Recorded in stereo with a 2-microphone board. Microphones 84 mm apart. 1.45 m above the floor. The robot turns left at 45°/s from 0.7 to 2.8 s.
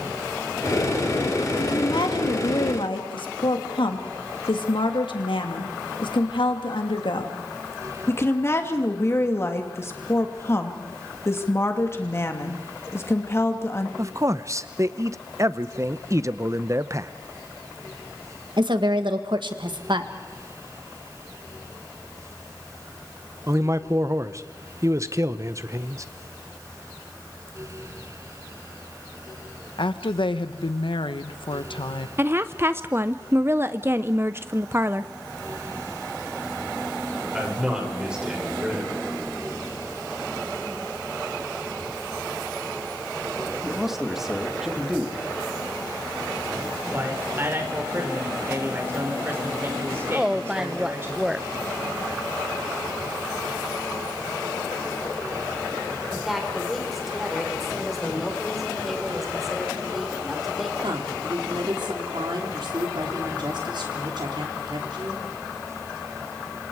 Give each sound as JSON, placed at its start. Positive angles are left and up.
{"t": 1.6, "sound": "a woman speaking", "azimuth_deg": 135, "distance_m": 2.5}
{"t": 8.1, "sound": "a woman speaking", "side_deg": 30, "distance_m": 2.5}
{"t": 14.0, "sound": "a man speaking", "side_deg": -35, "distance_m": 0.7}
{"t": 18.6, "sound": "a woman speaking", "side_deg": -70, "distance_m": 2.0}
{"t": 23.5, "sound": "a man speaking", "side_deg": -40, "distance_m": 1.0}
{"t": 29.8, "sound": "a woman speaking", "side_deg": 80, "distance_m": 1.1}
{"t": 32.2, "sound": "a woman speaking", "side_deg": -30, "distance_m": 0.6}
{"t": 37.3, "sound": "a man speaking", "side_deg": -10, "distance_m": 7.0}
{"t": 43.6, "sound": "a man speaking", "side_deg": -5, "distance_m": 2.5}
{"t": 46.9, "sound": "a man speaking", "side_deg": -30, "distance_m": 5.0}
{"t": 50.1, "sound": "a woman speaking", "side_deg": -5, "distance_m": 0.8}
{"t": 56.1, "sound": "a woman speaking", "side_deg": 0, "distance_m": 5.0}
{"t": 60.8, "sound": "a woman speaking", "side_deg": -65, "distance_m": 3.0}